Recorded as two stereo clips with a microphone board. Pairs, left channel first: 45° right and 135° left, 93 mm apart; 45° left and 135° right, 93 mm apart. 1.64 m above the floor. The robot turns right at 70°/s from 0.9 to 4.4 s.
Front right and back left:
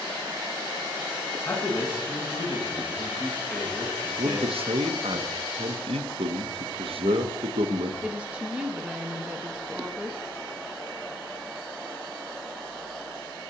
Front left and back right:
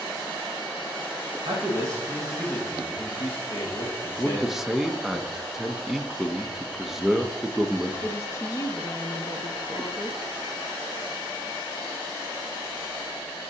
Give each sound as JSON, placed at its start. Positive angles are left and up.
{"t": 1.4, "sound": "a man speaking", "azimuth_deg": -105, "distance_m": 1.6}
{"t": 4.2, "sound": "a man speaking", "azimuth_deg": 125, "distance_m": 0.6}
{"t": 8.0, "sound": "a woman speaking", "azimuth_deg": 70, "distance_m": 0.6}